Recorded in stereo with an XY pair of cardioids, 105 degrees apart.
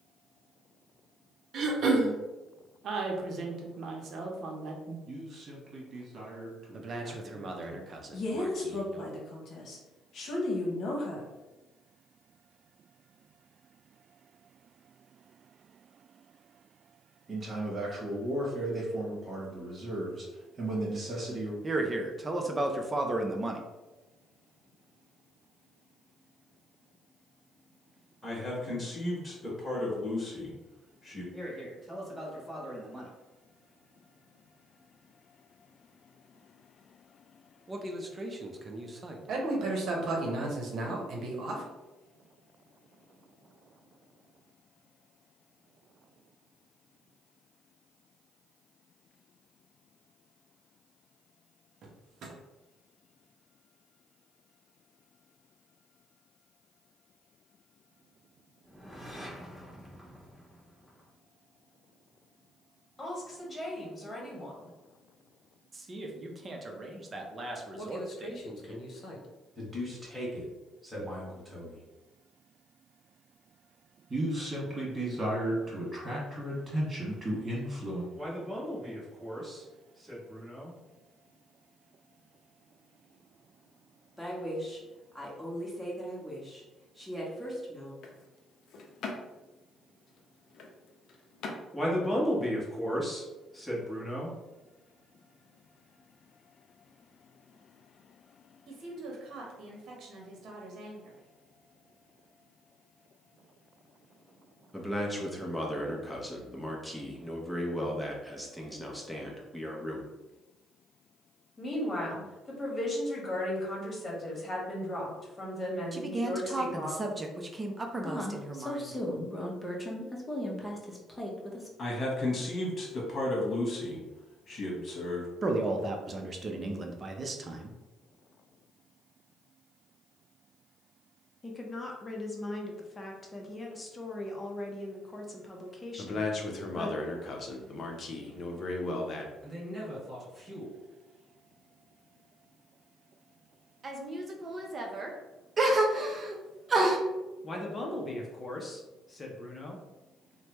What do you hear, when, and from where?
1.5 s throat clearing: 65° right, 0.6 m
2.8 s a woman speaking: 60° right, 0.7 m
5.1 s a man speaking: 50° right, 1.1 m
6.7 s a man speaking: 40° right, 0.6 m
8.1 s a woman speaking: 55° left, 1.0 m
17.3 s a man speaking: 40° right, 1.1 m
21.6 s a man speaking: 25° right, 0.5 m
28.2 s a man speaking: 15° left, 1.4 m
31.3 s a man speaking: 5° right, 1.3 m
37.7 s a man speaking: 30° right, 0.6 m
39.3 s a man speaking: 65° right, 0.9 m
51.8 s a drawer: 65° right, 0.6 m
58.6 s a whoosh: 5° right, 1.3 m
63.0 s a woman speaking: 25° left, 1.6 m
65.7 s a man speaking: 35° right, 0.6 m
67.8 s a man speaking: 50° left, 0.8 m
69.5 s a man speaking: 15° right, 1.5 m
74.1 s a man speaking: 30° right, 1.7 m
78.1 s a man speaking: straight ahead, 1.3 m
84.2 s a woman speaking: straight ahead, 1.2 m
88.0 s a drawer: 70° left, 0.5 m
91.7 s a man speaking: straight ahead, 1.1 m
98.7 s a woman speaking: 65° right, 0.9 m
104.7 s a man speaking: 5° left, 0.8 m
111.6 s a woman speaking: 30° left, 1.3 m
115.9 s a woman speaking: 25° right, 0.5 m
118.0 s a woman speaking: 15° left, 0.9 m
121.8 s a man speaking: 45° left, 1.2 m
125.4 s a man speaking: 35° right, 0.6 m
131.4 s a woman speaking: 20° left, 0.7 m
136.0 s a man speaking: 50° left, 0.7 m
139.4 s a man speaking: 30° right, 1.6 m
143.8 s a woman speaking: 35° right, 0.7 m
145.6 s a gasp: 35° right, 0.5 m
147.4 s a man speaking: 30° left, 0.6 m